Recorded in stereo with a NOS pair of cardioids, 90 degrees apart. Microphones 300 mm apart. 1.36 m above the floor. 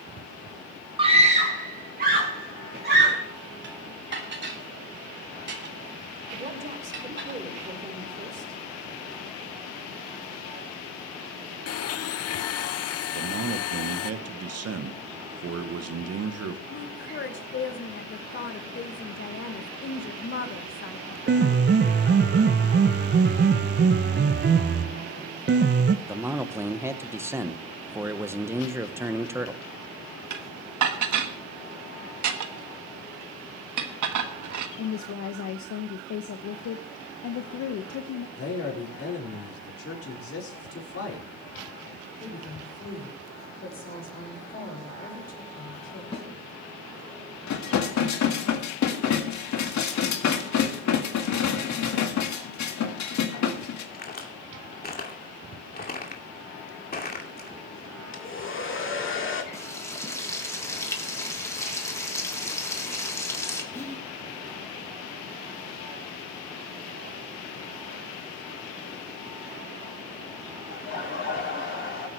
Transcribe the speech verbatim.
Had to descend, for it was in danger of... My courage fails me at the thought of raising Diana's injured mother, Sire. The monoplane had to descend, for it was in danger of turning turtle. In this wise I explained your face uplifted, and the three taking... They are the enemies the church exists to fight. They began to flee. But souls uninformed are overtaken and killed.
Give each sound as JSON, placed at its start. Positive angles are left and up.
{"t": 1.0, "sound": "a scream", "azimuth_deg": -15, "distance_m": 0.8}
{"t": 3.6, "sound": "dishes clattering", "azimuth_deg": -35, "distance_m": 3.0}
{"t": 6.3, "sound": "a woman speaking", "azimuth_deg": -20, "distance_m": 4.0}
{"t": 11.7, "sound": "a blender", "azimuth_deg": 50, "distance_m": 0.6}
{"t": 13.1, "sound": "a man speaking", "azimuth_deg": -50, "distance_m": 1.1}
{"t": 16.7, "sound": "a woman speaking", "azimuth_deg": 40, "distance_m": 1.9}
{"t": 21.3, "sound": "a piano", "azimuth_deg": -35, "distance_m": 0.7}
{"t": 26.1, "sound": "a man speaking", "azimuth_deg": -10, "distance_m": 1.1}
{"t": 30.3, "sound": "dishes clattering", "azimuth_deg": -70, "distance_m": 1.5}
{"t": 34.8, "sound": "a woman speaking", "azimuth_deg": 65, "distance_m": 0.9}
{"t": 38.4, "sound": "a man speaking", "azimuth_deg": 45, "distance_m": 4.5}
{"t": 42.2, "sound": "a woman speaking", "azimuth_deg": 30, "distance_m": 6.0}
{"t": 46.1, "sound": "a snare drum", "azimuth_deg": 15, "distance_m": 5.0}
{"t": 47.5, "sound": "dishes clattering", "azimuth_deg": 60, "distance_m": 1.8}
{"t": 53.9, "sound": "a crack", "azimuth_deg": 30, "distance_m": 2.5}
{"t": 58.1, "sound": "a hair dryer", "azimuth_deg": 40, "distance_m": 1.9}
{"t": 59.5, "sound": "frying", "azimuth_deg": 10, "distance_m": 2.0}
{"t": 63.7, "sound": "whispering", "azimuth_deg": 10, "distance_m": 1.5}
{"t": 70.7, "sound": "laughter", "azimuth_deg": 35, "distance_m": 4.5}